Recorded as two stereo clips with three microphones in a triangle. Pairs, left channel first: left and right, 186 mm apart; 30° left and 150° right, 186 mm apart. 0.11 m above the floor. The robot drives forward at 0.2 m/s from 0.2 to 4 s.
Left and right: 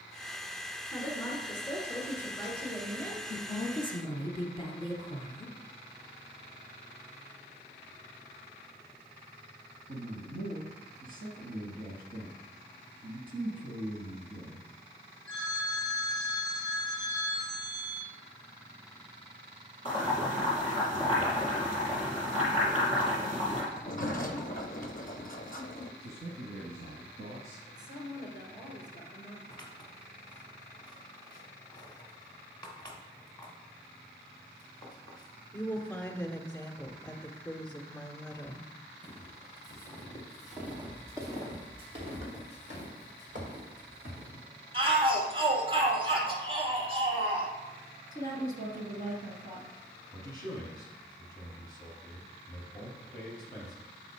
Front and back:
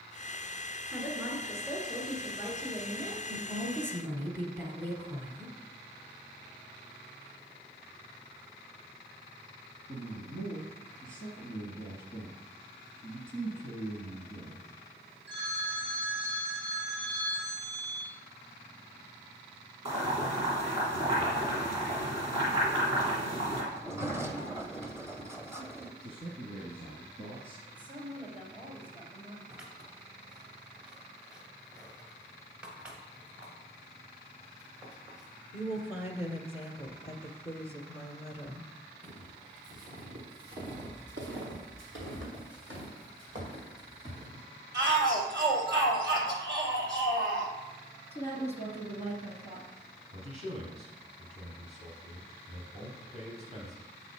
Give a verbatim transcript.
Hello, morning, Crystal. Hope you should buy to the email. You found this money being tangled corner. You will find an example at the close of my letter. Ow! Oh! Ow! Ow! Oh! Oh! So that was what you would like, I thought. Twenty shillings, returned Miss Saltgate, and a point to pay expenses.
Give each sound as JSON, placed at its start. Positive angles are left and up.
{"t": 0.9, "sound": "a woman speaking", "azimuth_deg": 150, "distance_m": 1.7}
{"t": 3.3, "sound": "a woman speaking", "azimuth_deg": 135, "distance_m": 1.5}
{"t": 9.9, "sound": "a man speaking", "azimuth_deg": -120, "distance_m": 2.5}
{"t": 15.3, "sound": "a phone ringing", "azimuth_deg": -135, "distance_m": 2.5}
{"t": 19.9, "sound": "boiling", "azimuth_deg": 155, "distance_m": 3.0}
{"t": 23.7, "sound": "a sliding door", "azimuth_deg": 135, "distance_m": 0.8}
{"t": 26.0, "sound": "a man speaking", "azimuth_deg": -110, "distance_m": 1.7}
{"t": 27.7, "sound": "a woman speaking", "azimuth_deg": -150, "distance_m": 2.0}
{"t": 29.5, "sound": "scissors", "azimuth_deg": 130, "distance_m": 1.3}
{"t": 35.5, "sound": "a woman speaking", "azimuth_deg": 160, "distance_m": 1.1}
{"t": 39.0, "sound": "footsteps", "azimuth_deg": 150, "distance_m": 3.0}
{"t": 44.7, "sound": "a shout", "azimuth_deg": -150, "distance_m": 2.5}
{"t": 48.1, "sound": "a woman speaking", "azimuth_deg": -115, "distance_m": 1.9}
{"t": 50.1, "sound": "a man speaking", "azimuth_deg": 160, "distance_m": 2.5}